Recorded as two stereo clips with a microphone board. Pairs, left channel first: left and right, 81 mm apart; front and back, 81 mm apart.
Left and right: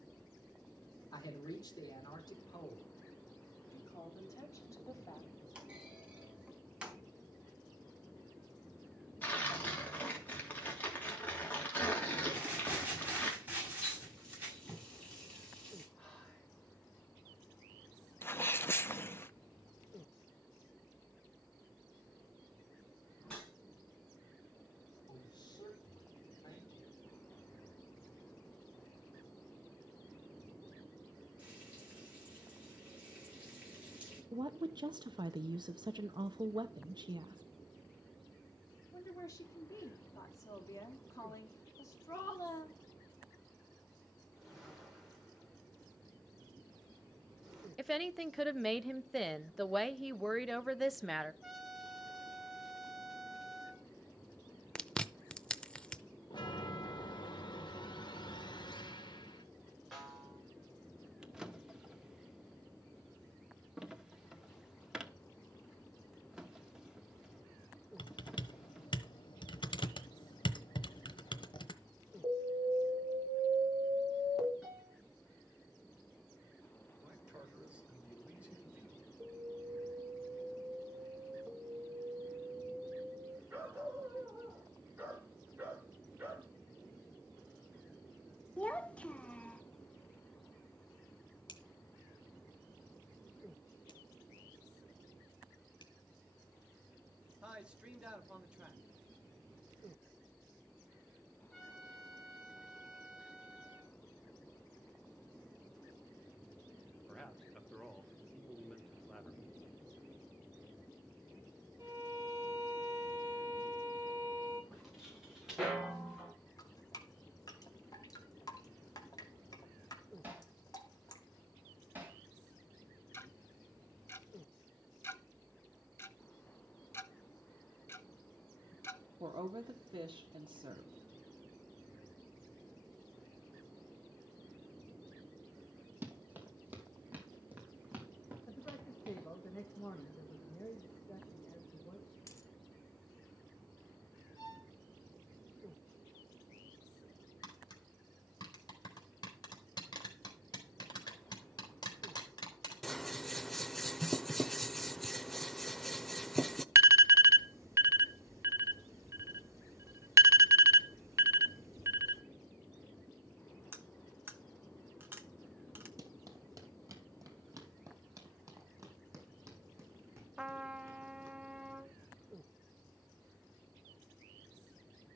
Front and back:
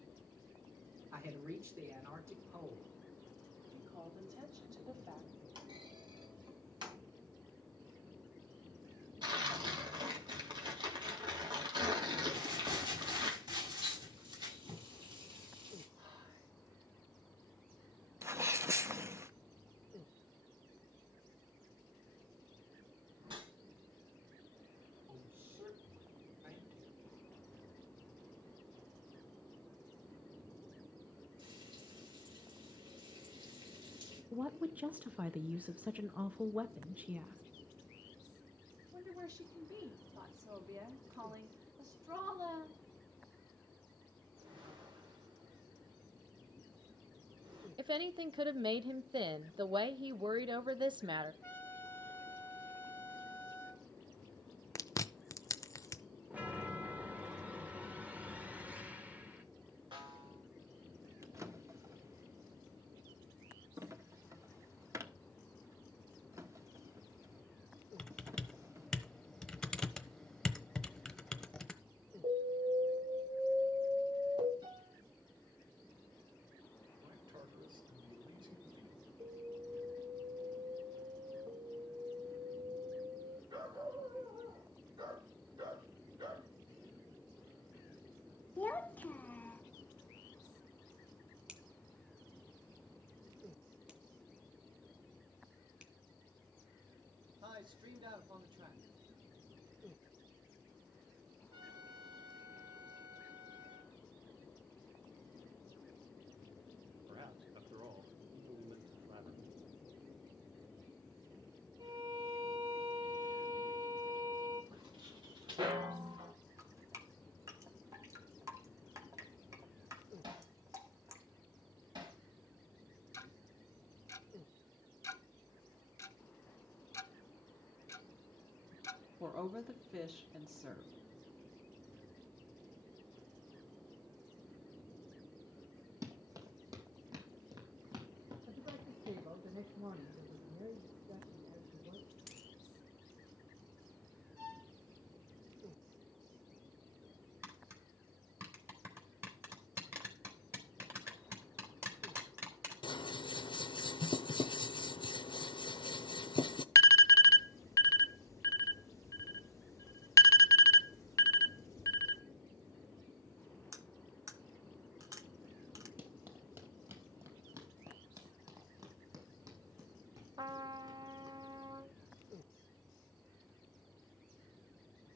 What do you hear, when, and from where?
1.1 s a man speaking: 125° left, 3 m
3.7 s a woman speaking: 140° left, 5 m
5.5 s a clunk: 165° right, 4 m
9.2 s tearing paper: 160° left, 3.5 m
12.3 s crumpling: 155° right, 6.5 m
13.8 s a running tap: 170° left, 7.5 m
16.0 s whispering: 170° left, 6 m
18.2 s a sneeze: 140° left, 0.7 m
23.2 s a whoosh: 170° left, 6 m
25.1 s a woman speaking: 115° left, 4.5 m
31.4 s frying: 165° right, 9.5 m
34.3 s a woman speaking: 110° right, 0.9 m
38.9 s a woman speaking: 140° left, 3 m
44.3 s a whoosh: straight behind, 6 m
47.8 s a woman speaking: straight behind, 0.7 m
51.4 s a trumpet: 10° right, 1.5 m
54.8 s chewing: 15° left, 0.7 m
56.3 s a chime: 110° left, 1.5 m
59.9 s a snare drum: straight behind, 8.5 m
61.2 s a drawer: 165° right, 1.4 m
68.0 s typing on a keyboard: 85° left, 1.1 m
72.2 s an alarm: 175° right, 4 m
74.6 s a piano: 170° right, 10 m
77.0 s a man speaking: 165° right, 6 m
79.2 s an alarm: 160° right, 4 m
83.5 s a dog barking: 160° right, 8.5 m
88.6 s a child speaking: 40° left, 0.8 m
91.5 s a finger snap: 100° left, 2.5 m
97.4 s a man speaking: 165° right, 2.5 m
101.5 s a trumpet: straight behind, 6 m
106.9 s a man speaking: 175° left, 2 m
111.8 s a violin: 150° right, 5.5 m
114.7 s footsteps: straight behind, 6.5 m; by 116.3 s 170° right, 5 m
116.6 s dripping: 130° left, 2 m
120.2 s hammering: 155° right, 3.5 m
123.1 s ticking: 40° left, 0.9 m
129.2 s a woman speaking: 105° right, 1.6 m
136.0 s running footsteps: 145° right, 2.5 m; by 139.5 s 160° right, 5 m
138.5 s a man speaking: 150° left, 1.8 m
142.3 s a dropped coin: 85° left, 1.4 m
144.4 s a violin: 130° left, 3.5 m
147.4 s tapping: 120° left, 4 m
152.8 s scissors: 5° left, 0.6 m
156.8 s an alarm: 45° right, 0.8 m
163.7 s cutlery clinking: 145° right, 1.1 m
166.0 s running footsteps: 120° right, 3 m; by 171.4 s 145° right, 6.5 m
170.4 s a trumpet: 165° right, 0.6 m